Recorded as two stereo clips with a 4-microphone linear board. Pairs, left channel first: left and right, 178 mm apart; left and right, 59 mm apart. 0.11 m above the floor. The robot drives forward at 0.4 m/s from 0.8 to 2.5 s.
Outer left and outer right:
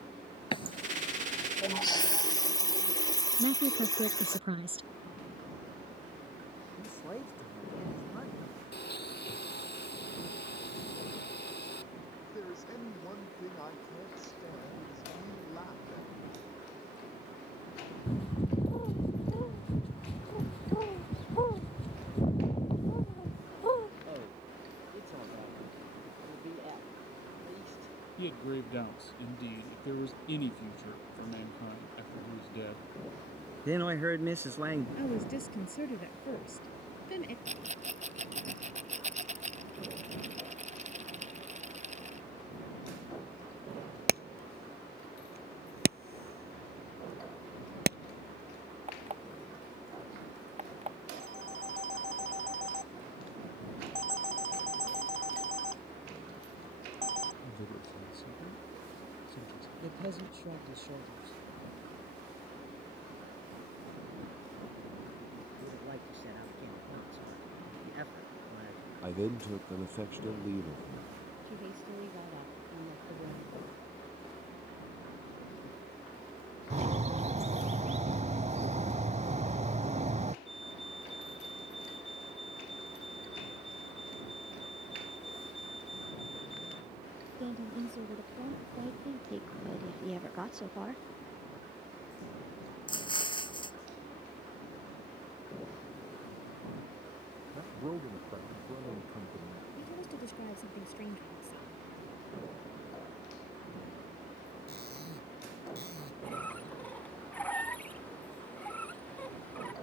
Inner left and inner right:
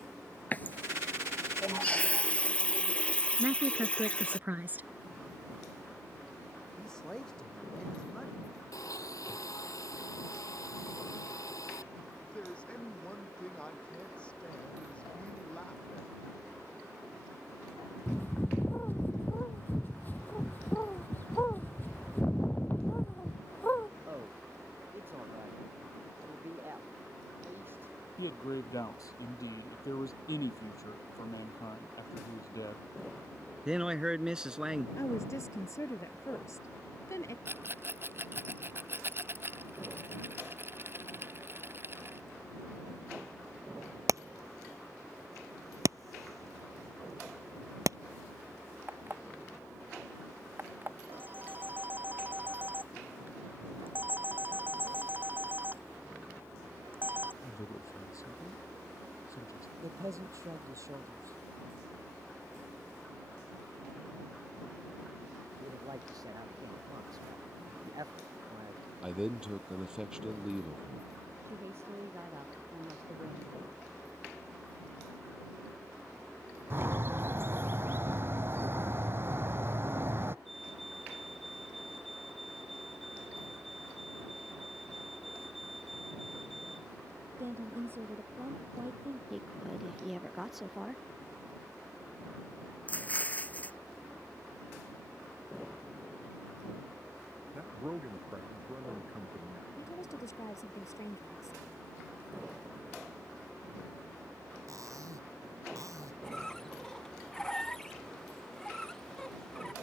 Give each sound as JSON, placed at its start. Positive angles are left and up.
{"t": 0.5, "sound": "a running tap", "side_deg": 30}
{"t": 3.4, "sound": "a woman speaking", "side_deg": -30}
{"t": 6.8, "sound": "a man speaking", "side_deg": 10}
{"t": 8.7, "sound": "a blender", "side_deg": 65}
{"t": 12.2, "sound": "a man speaking", "side_deg": 20}
{"t": 18.1, "sound": "a bird", "side_deg": 30}
{"t": 24.1, "sound": "a man speaking", "side_deg": -35}
{"t": 28.2, "sound": "a man speaking", "side_deg": 65}
{"t": 33.6, "sound": "a man speaking", "side_deg": -15}
{"t": 35.0, "sound": "a woman speaking", "side_deg": 55}
{"t": 37.5, "sound": "a rattle", "side_deg": -40}
{"t": 44.1, "sound": "hammering", "side_deg": -60}
{"t": 48.9, "sound": "an alarm clock", "side_deg": -40}
{"t": 51.1, "sound": "a phone ringing", "side_deg": -35}
{"t": 57.4, "sound": "a man speaking", "side_deg": 60}
{"t": 59.8, "sound": "a man speaking", "side_deg": -60}
{"t": 65.6, "sound": "a man speaking", "side_deg": -85}
{"t": 69.0, "sound": "a man speaking", "side_deg": -10}
{"t": 71.5, "sound": "a woman speaking", "side_deg": -45}
{"t": 76.7, "sound": "a bird", "side_deg": -40}
{"t": 80.5, "sound": "a fire alarm", "side_deg": 0}
{"t": 87.4, "sound": "a woman speaking", "side_deg": -40}
{"t": 89.3, "sound": "a woman speaking", "side_deg": -5}
{"t": 92.9, "sound": "an explosion", "side_deg": 25}
{"t": 97.5, "sound": "a man speaking", "side_deg": -25}
{"t": 99.8, "sound": "a woman speaking", "side_deg": 55}
{"t": 104.7, "sound": "cutlery clinking", "side_deg": -60}
{"t": 106.2, "sound": "a squeak", "side_deg": 10}